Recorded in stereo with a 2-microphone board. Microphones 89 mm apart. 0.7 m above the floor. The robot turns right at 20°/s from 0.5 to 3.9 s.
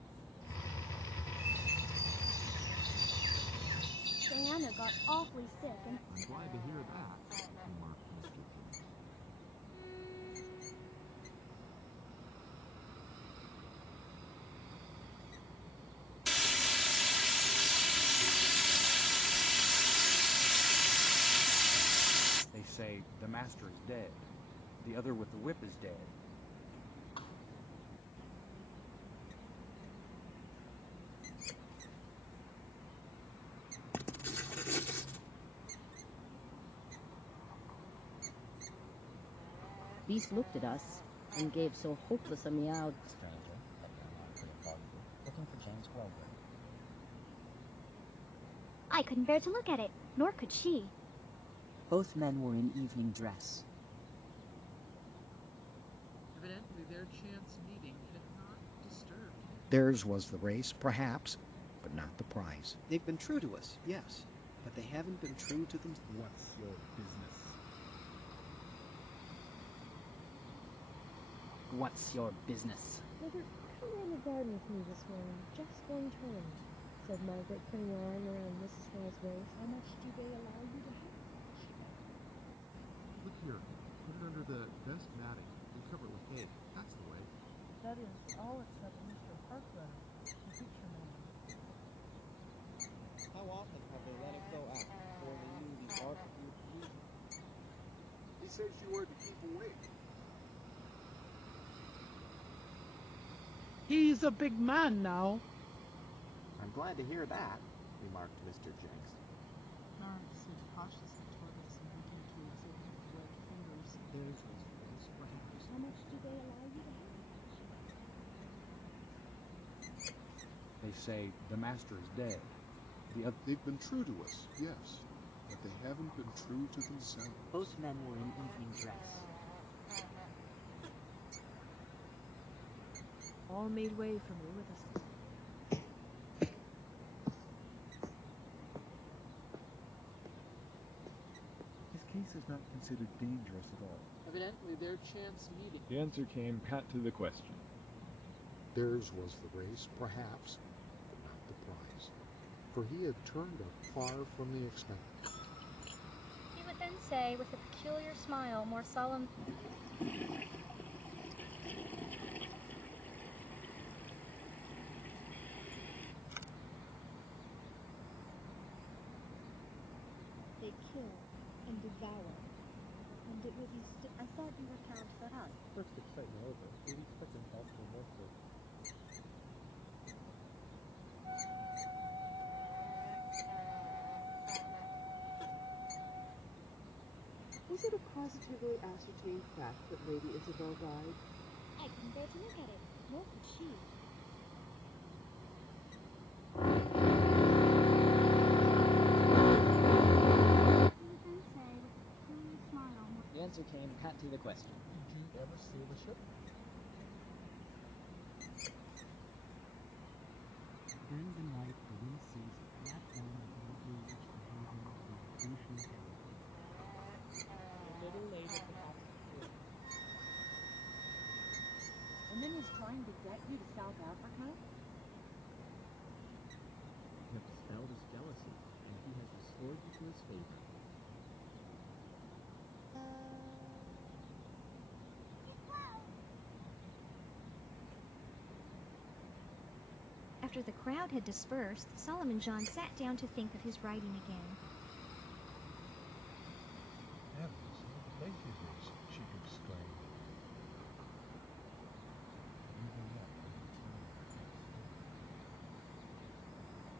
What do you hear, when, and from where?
1.4 s a bird: 160° right; by 5.3 s 105° right
4.3 s a woman speaking: 60° left (ahead or behind)
6.1 s a man speaking: 75° right (ahead or behind)
9.7 s a violin: 40° left (ahead or behind)
16.3 s frying: centre (ahead or behind)
22.5 s a man speaking: 30° left (ahead or behind)
27.2 s a thud: 85° left
33.9 s writing: 25° left (ahead or behind)
40.1 s a woman speaking: 20° left (ahead or behind)
43.1 s a man speaking: 65° left (ahead or behind)
48.9 s a woman speaking: 20° left (ahead or behind)
51.9 s a man speaking: 40° right (ahead or behind)
56.4 s a woman speaking: 5° left (ahead or behind)
59.7 s a man speaking: centre (ahead or behind)
62.9 s a man speaking: centre (ahead or behind)
66.1 s a man speaking: 25° left (ahead or behind)
71.7 s a man speaking: 15° left (ahead or behind)
73.2 s a woman speaking: 5° left (ahead or behind)
79.4 s a woman speaking: 60° left (ahead or behind)
83.2 s a man speaking: 70° right (ahead or behind)
87.8 s a woman speaking: 20° left (ahead or behind)
93.3 s a man speaking: 80° left
98.4 s a man speaking: 40° right (ahead or behind)
103.9 s a woman speaking: 10° right (ahead or behind)
106.6 s a man speaking: 50° left (ahead or behind)
110.0 s a woman speaking: 55° left (ahead or behind)
114.1 s a man speaking: 75° left (ahead or behind)
115.5 s a woman speaking: 85° left
120.8 s a man speaking: 45° left (ahead or behind)
123.5 s a man speaking: 50° left (ahead or behind)
127.5 s a man speaking: 20° left (ahead or behind)
133.5 s a woman speaking: 5° right (ahead or behind)
134.9 s footsteps: 40° left (ahead or behind); by 141.7 s 40° right (ahead or behind)
141.9 s a man speaking: 25° left (ahead or behind)
144.3 s a woman speaking: 60° left (ahead or behind)
145.9 s a man speaking: 20° right (ahead or behind)
148.8 s a man speaking: 65° left (ahead or behind)
155.2 s a bell: 85° left
156.6 s a woman speaking: 10° right (ahead or behind)
159.4 s a toilet flushing: 20° left (ahead or behind)
166.3 s a dropped coin: 30° right (ahead or behind)
170.6 s a woman speaking: 70° left (ahead or behind)
174.2 s a woman speaking: 30° right (ahead or behind)
175.8 s a man speaking: 80° left
181.2 s a flute: 65° right (ahead or behind)
187.7 s a woman speaking: 40° left (ahead or behind)
191.8 s a woman speaking: 75° left (ahead or behind)
196.6 s a drill: 80° left
201.0 s a woman speaking: 30° right (ahead or behind)
203.3 s a man speaking: 50° left (ahead or behind)
204.9 s a man speaking: 65° left (ahead or behind)
211.1 s a man speaking: centre (ahead or behind)
217.8 s a woman speaking: 80° left
219.8 s a flute: 55° left (ahead or behind)
222.3 s a woman speaking: 40° right (ahead or behind)
227.3 s a man speaking: 60° left (ahead or behind)
232.9 s a guitar: 40° right (ahead or behind)
235.4 s a child speaking: 25° right (ahead or behind)
240.4 s a woman speaking: 10° right (ahead or behind)
247.3 s a man speaking: 5° left (ahead or behind)
252.7 s a man speaking: 70° right (ahead or behind)